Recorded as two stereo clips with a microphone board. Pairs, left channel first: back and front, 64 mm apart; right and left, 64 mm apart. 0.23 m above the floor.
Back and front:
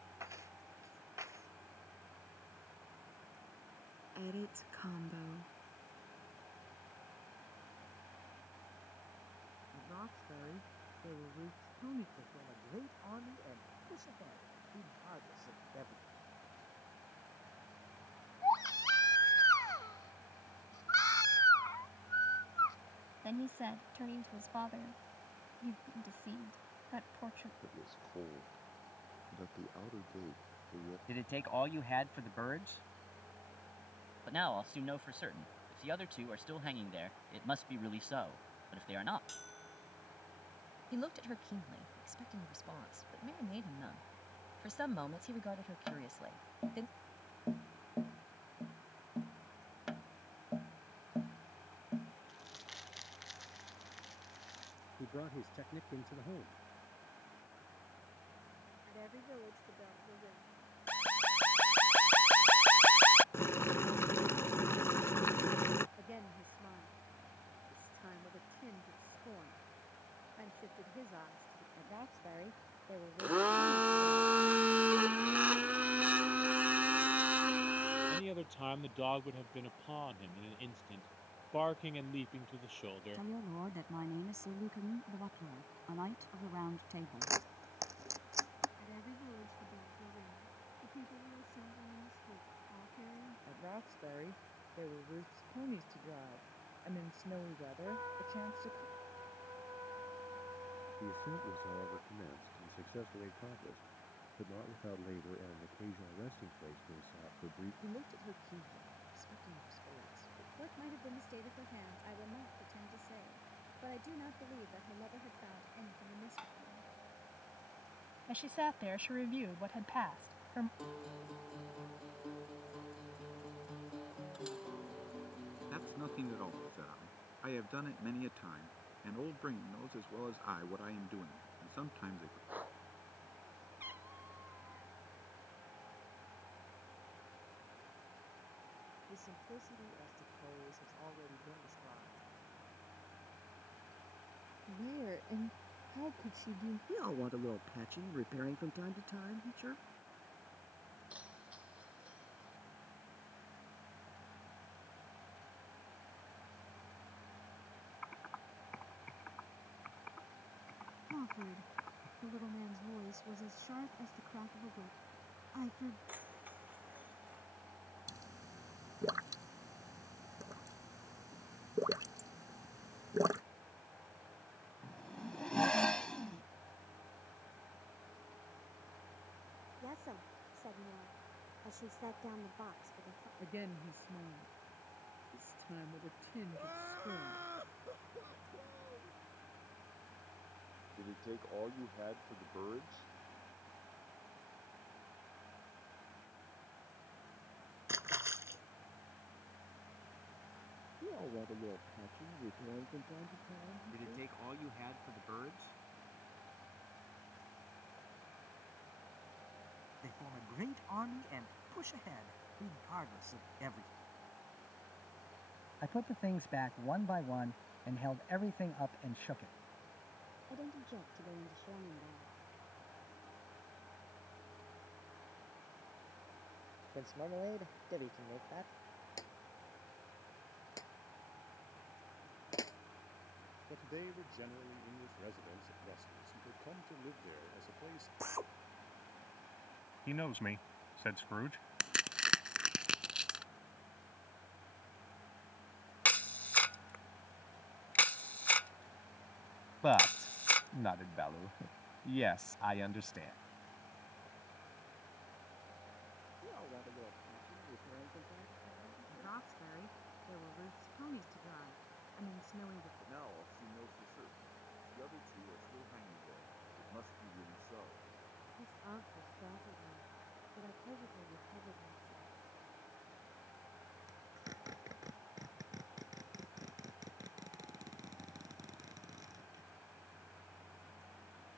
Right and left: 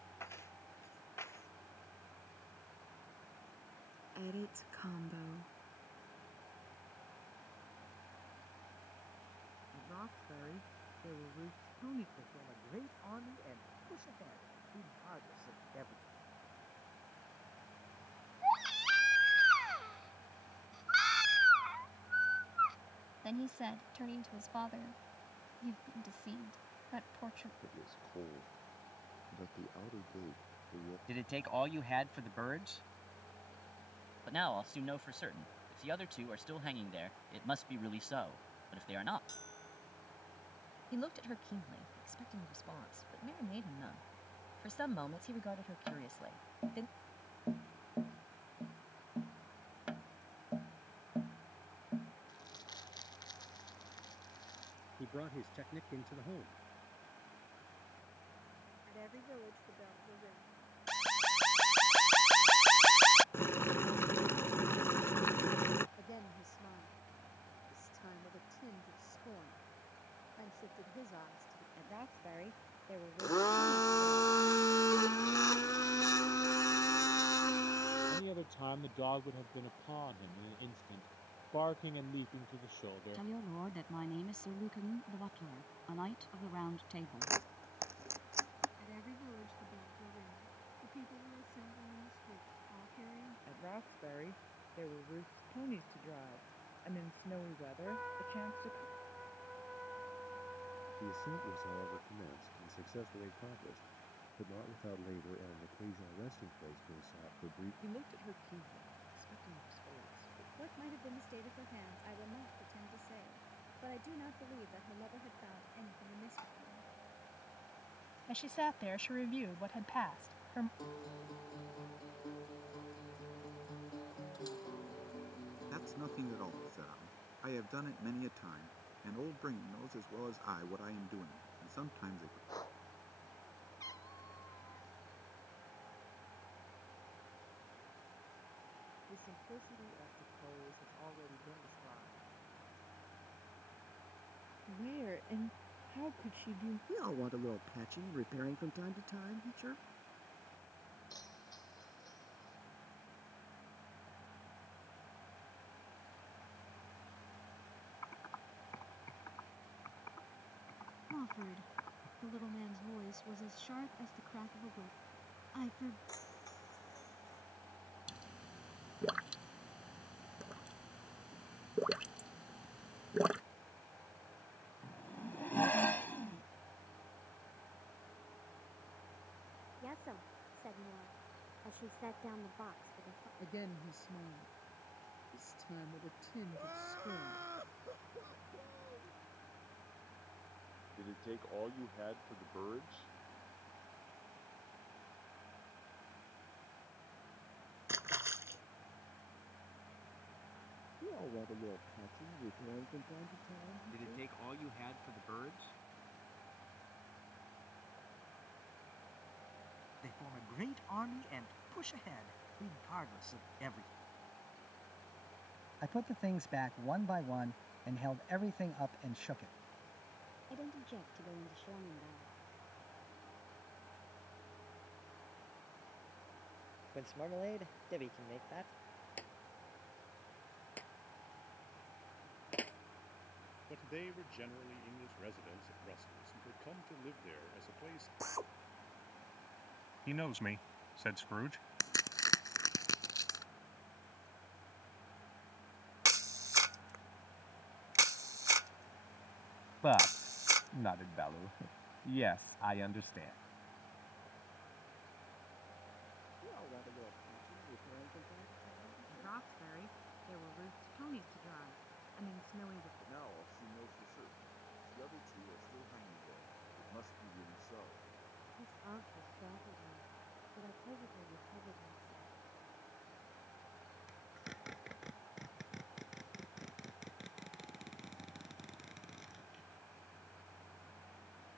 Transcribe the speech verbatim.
Edit combo. Not very. They will reach truly to form a great army and push ahead regardless of everything. Then he said, turning to his father, "You've been deceived. That portrait..." It was cold, but the outer gate... Did it take all you had for the birds? But now I'll soon know for certain. If the other two are still hanging there, it must be really so. But if they are not... He looked at her keenly, expecting a response, but Mary made him none. For some moments he regarded her curiously. Then... He brought his technique into the home. At every village the bells will ring. Again he smiled, this time with a tinge of scorn, and shifted his eyes to the... At Roxbury, there were... Any other time, the dog would have been upon him in an instant, barking and leaping to the shoulder. Tell your lord that my name is Sir Lucan the Butler, a knight of the Round Table. At every village the bells will ring. The people will assemble in the streets, all carrying... At Roxbury, there were Ruth's ponies to drive, and in snowy weather, a chance to... The ascent was, however, commenced and successfully accomplished, but not without labor and an occasional resting place being sought for brief... He looked at her keenly, expecting a response. What might have been the state of her hands, I will not pretend to say, but I do not believe that her lover had found anything amiss with them. As she sat there, she reviewed what had passed. Her... That's nothing at all, said I. I have done it many a time, and old Brigham knows as well as I what I am doing, and sometimes it... His simplicity as to pose has already been described. Where and how could she do... We all want a little patching and repairing from time to time, Beecher. Crawford, the little man's voice was as sharp as the crack of a whip. I for... Yes'm, said Nora, as she set down the box for the... Again he smiled, this time with a tinge of scorn. Did it take all you had for the birds? We all want a little patching, repairing from time to time. Did it take all you had for the birds? They form a great army and push ahead, regardless of everything. I put the things back one by one and held everything up and shook it. I don't object to going to Schlangenbad. Quince marmalade, Debbie can make that. But they were generally English residents of Brussels who had come to live there as a place... He knows me, said Scrooge. But, nodded Baloo, yes, I understand. We all want a little patching, repairing from time to time. At Roxbury, there were Ruth's ponies to drive, and in snowy... But now I'll soon know for certain. If the other two are still hanging there, it must be really so. This answer startled me, but I presently recovered myself.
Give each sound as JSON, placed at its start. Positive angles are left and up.
{"t": 0.2, "sound": "keys jangling", "azimuth_deg": -40}
{"t": 4.2, "sound": "a woman speaking", "azimuth_deg": 45}
{"t": 9.7, "sound": "a woman speaking", "azimuth_deg": 20}
{"t": 12.2, "sound": "a man speaking", "azimuth_deg": 15}
{"t": 18.4, "sound": "a baby crying", "azimuth_deg": 180}
{"t": 23.2, "sound": "a woman speaking", "azimuth_deg": 25}
{"t": 27.6, "sound": "a man speaking", "azimuth_deg": -85}
{"t": 31.1, "sound": "a man speaking", "azimuth_deg": 165}
{"t": 34.3, "sound": "a man speaking", "azimuth_deg": 30}
{"t": 39.3, "sound": "a bell", "azimuth_deg": -85}
{"t": 40.9, "sound": "a woman speaking", "azimuth_deg": -55}
{"t": 45.9, "sound": "tapping", "azimuth_deg": 65}
{"t": 52.3, "sound": "crumpling", "azimuth_deg": -85}
{"t": 55.0, "sound": "a man speaking", "azimuth_deg": -175}
{"t": 58.9, "sound": "a woman speaking", "azimuth_deg": 35}
{"t": 60.9, "sound": "an alarm", "azimuth_deg": -165}
{"t": 63.3, "sound": "boiling", "azimuth_deg": -135}
{"t": 66.0, "sound": "a woman speaking", "azimuth_deg": -65}
{"t": 71.8, "sound": "a woman speaking", "azimuth_deg": 30}
{"t": 73.2, "sound": "a blender", "azimuth_deg": -60}
{"t": 78.1, "sound": "a man speaking", "azimuth_deg": -90}
{"t": 83.1, "sound": "a woman speaking", "azimuth_deg": -20}
{"t": 87.2, "sound": "a camera shutter", "azimuth_deg": 40}
{"t": 88.8, "sound": "a woman speaking", "azimuth_deg": 165}
{"t": 93.5, "sound": "a woman speaking", "azimuth_deg": -30}
{"t": 97.8, "sound": "a trumpet", "azimuth_deg": 15}
{"t": 101.0, "sound": "a man speaking", "azimuth_deg": -120}
{"t": 107.8, "sound": "a woman speaking", "azimuth_deg": 20}
{"t": 110.6, "sound": "a woman speaking", "azimuth_deg": 40}
{"t": 116.4, "sound": "tapping", "azimuth_deg": -75}
{"t": 118.3, "sound": "a woman speaking", "azimuth_deg": -35}
{"t": 120.8, "sound": "a guitar", "azimuth_deg": -80}
{"t": 125.7, "sound": "a man speaking", "azimuth_deg": 60}
{"t": 132.5, "sound": "breathing", "azimuth_deg": -65}
{"t": 133.8, "sound": "a cat meowing", "azimuth_deg": -55}
{"t": 139.1, "sound": "a woman speaking", "azimuth_deg": 25}
{"t": 144.7, "sound": "a woman speaking", "azimuth_deg": 30}
{"t": 146.9, "sound": "a man speaking", "azimuth_deg": 50}
{"t": 151.1, "sound": "keys jangling", "azimuth_deg": -70}
{"t": 158.0, "sound": "typing on a keyboard", "azimuth_deg": -105}
{"t": 161.1, "sound": "a woman speaking", "azimuth_deg": -10}
{"t": 166.1, "sound": "keys jangling", "azimuth_deg": -60}
{"t": 168.1, "sound": "a pop", "azimuth_deg": 15}
{"t": 174.8, "sound": "a zipper", "azimuth_deg": -115}
{"t": 179.8, "sound": "a woman speaking", "azimuth_deg": 25}
{"t": 183.4, "sound": "a woman speaking", "azimuth_deg": -55}
{"t": 186.5, "sound": "crying", "azimuth_deg": 45}
{"t": 191.0, "sound": "a man speaking", "azimuth_deg": 15}
{"t": 197.9, "sound": "a splash", "azimuth_deg": 45}
{"t": 201.0, "sound": "a man speaking", "azimuth_deg": -50}
{"t": 203.9, "sound": "a man speaking", "azimuth_deg": -35}
{"t": 210.0, "sound": "a man speaking", "azimuth_deg": -15}
{"t": 215.8, "sound": "a man speaking", "azimuth_deg": 160}
{"t": 220.5, "sound": "a woman speaking", "azimuth_deg": 0}
{"t": 226.9, "sound": "a man speaking", "azimuth_deg": 5}
{"t": 229.2, "sound": "a drawer", "azimuth_deg": -155}
{"t": 233.7, "sound": "a man speaking", "azimuth_deg": -10}
{"t": 238.2, "sound": "a drill", "azimuth_deg": 50}
{"t": 240.1, "sound": "a man speaking", "azimuth_deg": -175}
{"t": 241.8, "sound": "a crack", "azimuth_deg": -75}
{"t": 246.1, "sound": "a camera shutter", "azimuth_deg": 120}
{"t": 249.8, "sound": "a man speaking", "azimuth_deg": -105}
{"t": 256.4, "sound": "a man speaking", "azimuth_deg": -65}
{"t": 259.1, "sound": "a woman speaking", "azimuth_deg": -155}
{"t": 263.0, "sound": "a man speaking", "azimuth_deg": -55}
{"t": 268.6, "sound": "a woman speaking", "azimuth_deg": 50}
{"t": 274.1, "sound": "a zipper", "azimuth_deg": 5}